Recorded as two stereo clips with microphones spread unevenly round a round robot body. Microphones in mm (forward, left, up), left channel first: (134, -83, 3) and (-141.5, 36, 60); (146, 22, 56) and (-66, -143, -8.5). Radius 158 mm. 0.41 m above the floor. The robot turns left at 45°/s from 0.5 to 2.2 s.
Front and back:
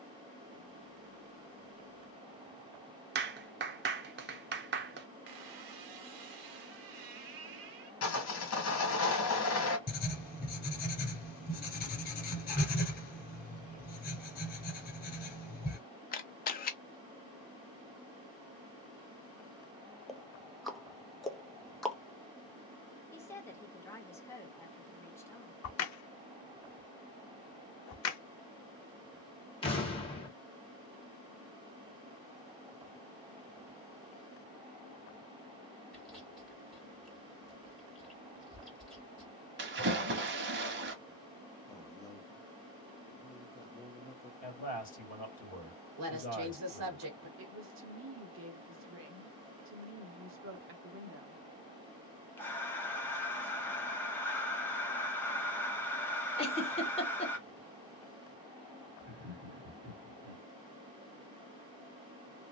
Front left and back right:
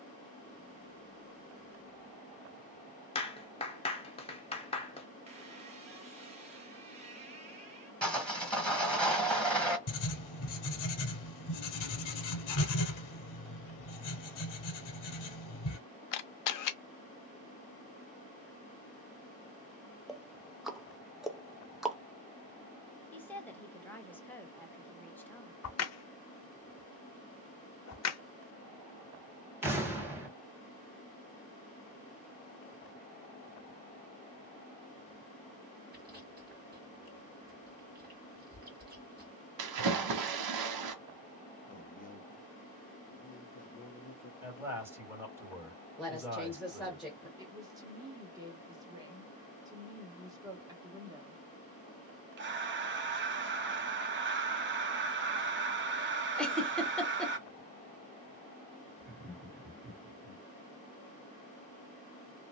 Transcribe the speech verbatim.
That he could drive his hoe after he reached home. At last he went up to her. Let us change the subject. It was to me you gave this ring. To me you spoke at the window.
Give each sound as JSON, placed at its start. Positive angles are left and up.
{"t": 3.1, "sound": "a clap", "azimuth_deg": 115, "distance_m": 0.7}
{"t": 5.3, "sound": "a squeak", "azimuth_deg": 160, "distance_m": 0.9}
{"t": 8.0, "sound": "sawing", "azimuth_deg": -55, "distance_m": 1.9}
{"t": 9.9, "sound": "writing", "azimuth_deg": 40, "distance_m": 1.0}
{"t": 16.1, "sound": "a camera shutter", "azimuth_deg": 25, "distance_m": 0.6}
{"t": 20.1, "sound": "ticking", "azimuth_deg": -90, "distance_m": 0.8}
{"t": 23.1, "sound": "a woman speaking", "azimuth_deg": -65, "distance_m": 1.1}
{"t": 25.6, "sound": "a crack", "azimuth_deg": 5, "distance_m": 0.8}
{"t": 29.6, "sound": "an explosion", "azimuth_deg": -75, "distance_m": 1.7}
{"t": 35.9, "sound": "chewing", "azimuth_deg": -105, "distance_m": 2.5}
{"t": 39.6, "sound": "a splash", "azimuth_deg": -145, "distance_m": 1.0}
{"t": 41.7, "sound": "a man speaking", "azimuth_deg": -10, "distance_m": 0.8}
{"t": 44.4, "sound": "a man speaking", "azimuth_deg": -70, "distance_m": 2.5}
{"t": 46.0, "sound": "a woman speaking", "azimuth_deg": 145, "distance_m": 1.0}
{"t": 47.4, "sound": "a woman speaking", "azimuth_deg": 180, "distance_m": 1.1}
{"t": 52.4, "sound": "breathing", "azimuth_deg": -105, "distance_m": 1.0}
{"t": 56.4, "sound": "a giggle", "azimuth_deg": -65, "distance_m": 1.0}
{"t": 59.0, "sound": "laughter", "azimuth_deg": -160, "distance_m": 1.7}